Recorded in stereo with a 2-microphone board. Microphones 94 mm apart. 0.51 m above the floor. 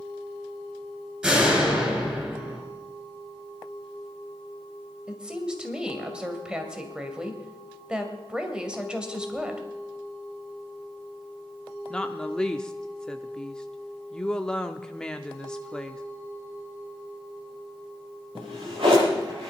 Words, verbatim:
It seems to me, observed Patsy gravely, that Brayley's are just as good. Not in the least, said the beast. You alone command in this place.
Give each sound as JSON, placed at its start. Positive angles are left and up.
{"t": 1.2, "sound": "a door slam", "side_deg": -10, "distance_m": 5.5}
{"t": 5.1, "sound": "a woman speaking", "side_deg": -10, "distance_m": 2.0}
{"t": 11.9, "sound": "a woman speaking", "side_deg": 10, "distance_m": 0.6}
{"t": 18.4, "sound": "a drawer", "side_deg": -75, "distance_m": 7.5}